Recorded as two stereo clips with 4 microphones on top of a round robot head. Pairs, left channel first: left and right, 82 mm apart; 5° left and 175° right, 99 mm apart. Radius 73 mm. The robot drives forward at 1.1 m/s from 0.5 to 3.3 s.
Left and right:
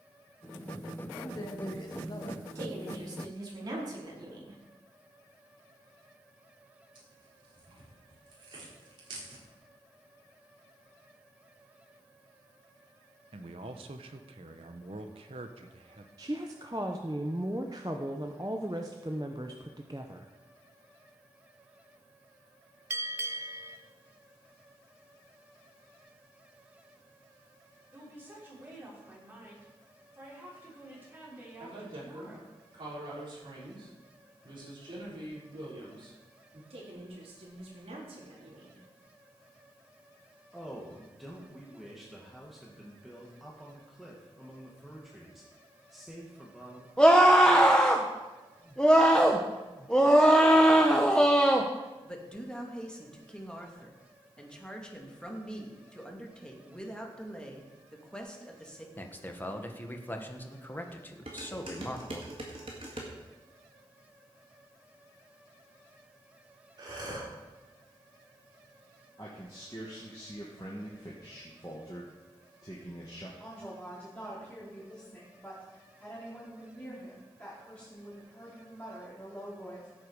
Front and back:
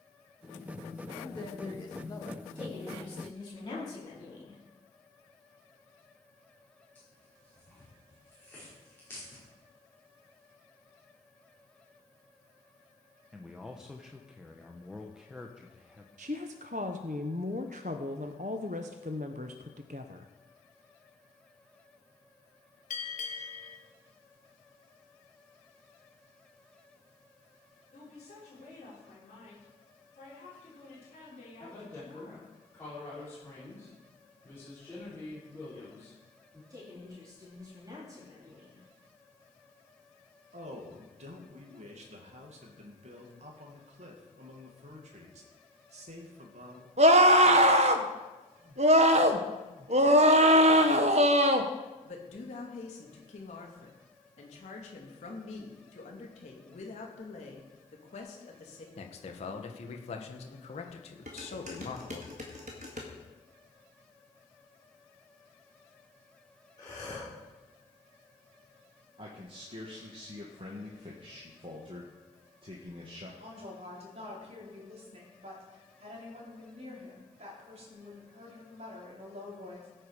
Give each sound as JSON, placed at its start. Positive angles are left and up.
{"t": 1.1, "sound": "a man speaking", "azimuth_deg": 45, "distance_m": 3.5}
{"t": 2.5, "sound": "a woman speaking", "azimuth_deg": -45, "distance_m": 5.5}
{"t": 7.0, "sound": "tearing paper", "azimuth_deg": -70, "distance_m": 5.5}
{"t": 13.3, "sound": "a man speaking", "azimuth_deg": -90, "distance_m": 1.2}
{"t": 16.2, "sound": "a woman speaking", "azimuth_deg": -155, "distance_m": 0.9}
{"t": 22.9, "sound": "a bell", "azimuth_deg": -35, "distance_m": 1.0}
{"t": 27.9, "sound": "a woman speaking", "azimuth_deg": -25, "distance_m": 6.5}
{"t": 31.6, "sound": "a woman speaking", "azimuth_deg": -65, "distance_m": 5.5}
{"t": 36.7, "sound": "a woman speaking", "azimuth_deg": -110, "distance_m": 3.5}
{"t": 40.5, "sound": "a man speaking", "azimuth_deg": 180, "distance_m": 2.5}
{"t": 47.0, "sound": "a scream", "azimuth_deg": 175, "distance_m": 1.4}
{"t": 52.0, "sound": "a woman speaking", "azimuth_deg": 10, "distance_m": 2.5}
{"t": 59.0, "sound": "a man speaking", "azimuth_deg": 25, "distance_m": 1.6}
{"t": 61.3, "sound": "dishes clattering", "azimuth_deg": -140, "distance_m": 1.8}
{"t": 66.8, "sound": "breathing", "azimuth_deg": -55, "distance_m": 4.5}
{"t": 69.2, "sound": "a man speaking", "azimuth_deg": 155, "distance_m": 1.6}
{"t": 73.4, "sound": "a woman speaking", "azimuth_deg": 170, "distance_m": 4.0}